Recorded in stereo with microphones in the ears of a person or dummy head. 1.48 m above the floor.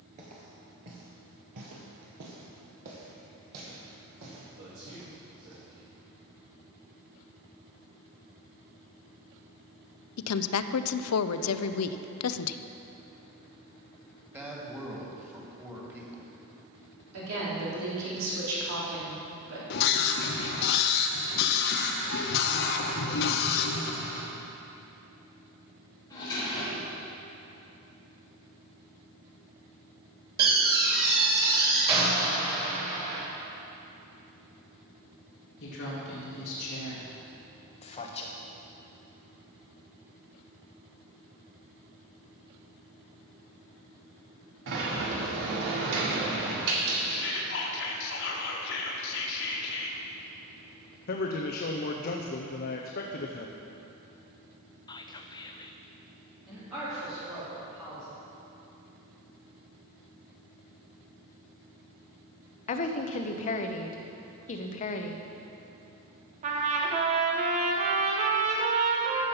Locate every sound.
0.2 s footsteps: 35° right (ahead or behind), 1.7 m; by 5.5 s 65° right (ahead or behind), 5 m
4.5 s a man speaking: 75° right (ahead or behind), 3.5 m
10.2 s a woman speaking: 90° left, 0.5 m
14.3 s a man speaking: 10° right (ahead or behind), 1.9 m
17.1 s a woman speaking: 80° right, 3.5 m
19.7 s a scream: 60° left (ahead or behind), 1.1 m
26.1 s a drawer: 20° left (ahead or behind), 4 m
30.4 s a door slam: 25° right (ahead or behind), 2 m
35.6 s a woman speaking: 60° left (ahead or behind), 2 m
37.8 s a man speaking: 35° left (ahead or behind), 1.2 m
44.7 s a sliding door: 65° right (ahead or behind), 2.0 m
47.1 s whispering: 70° left (ahead or behind), 1.3 m
51.1 s a man speaking: 50° left (ahead or behind), 0.7 m
54.9 s whispering: 25° left (ahead or behind), 0.5 m
56.5 s a man speaking: centre (ahead or behind), 3.5 m
62.7 s a woman speaking: 40° left (ahead or behind), 0.8 m
66.4 s a trumpet: 40° right (ahead or behind), 1.1 m